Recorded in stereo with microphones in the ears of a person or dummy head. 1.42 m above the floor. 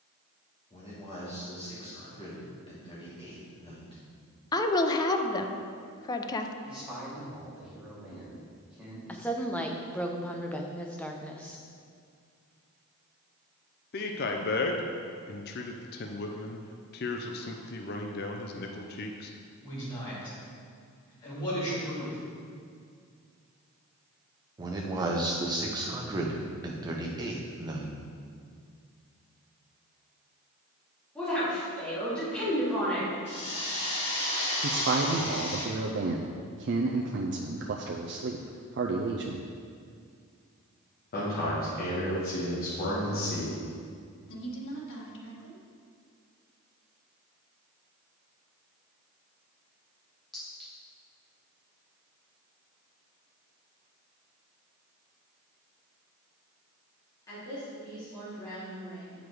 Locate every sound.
0.7 s a man speaking: 30° left (ahead or behind), 2 m
4.5 s a woman speaking: 20° left (ahead or behind), 0.6 m
6.6 s a man speaking: 10° right (ahead or behind), 2.5 m
9.1 s a woman speaking: 5° left (ahead or behind), 0.7 m
13.9 s a man speaking: 50° left (ahead or behind), 0.6 m
19.6 s a man speaking: 25° left (ahead or behind), 3 m
24.6 s a man speaking: 20° right (ahead or behind), 0.9 m
31.1 s a woman speaking: 5° left (ahead or behind), 2.5 m
33.2 s a hiss: 30° left (ahead or behind), 2.5 m
34.6 s a man speaking: 55° right (ahead or behind), 0.5 m
41.1 s a man speaking: 45° left (ahead or behind), 1.4 m
44.3 s a woman speaking: 70° left (ahead or behind), 1.7 m
50.3 s a clink: centre (ahead or behind), 2 m
57.3 s a woman speaking: 15° left (ahead or behind), 3 m